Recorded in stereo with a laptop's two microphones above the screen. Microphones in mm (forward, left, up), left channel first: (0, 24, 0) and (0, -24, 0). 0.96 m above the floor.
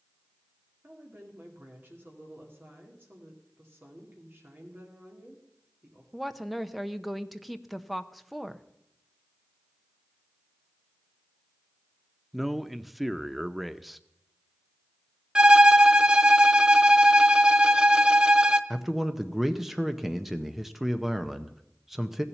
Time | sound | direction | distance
0.8 | a woman speaking | 50° right (ahead or behind) | 2.5 m
6.1 | a woman speaking | centre (ahead or behind) | 0.6 m
12.3 | a man speaking | centre (ahead or behind) | 0.7 m
15.3 | a violin | 15° right (ahead or behind) | 0.6 m
18.7 | a man speaking | 5° right (ahead or behind) | 0.5 m